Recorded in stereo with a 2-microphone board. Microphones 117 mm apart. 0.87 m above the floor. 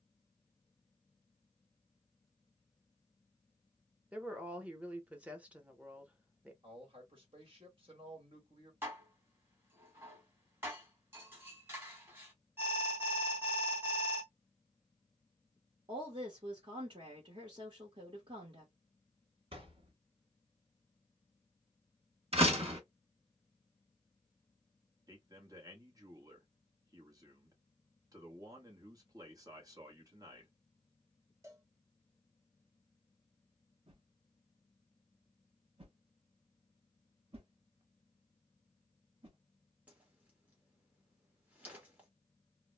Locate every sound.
4.1 s a woman speaking: 10° right (ahead or behind), 0.8 m
6.6 s a man speaking: 40° right (ahead or behind), 1.2 m
8.8 s dishes clattering: 20° right (ahead or behind), 1.1 m
12.6 s an alarm: 15° right (ahead or behind), 1.4 m
15.9 s a woman speaking: 45° right (ahead or behind), 1.0 m
19.5 s a thud: 50° right (ahead or behind), 1.1 m
22.3 s a door slam: 55° right (ahead or behind), 1.1 m
25.1 s a man speaking: 30° right (ahead or behind), 1.0 m
31.4 s a cowbell: 25° right (ahead or behind), 0.9 m
33.9 s a whoosh: 50° right (ahead or behind), 1.1 m
39.9 s a whoosh: 10° right (ahead or behind), 1.0 m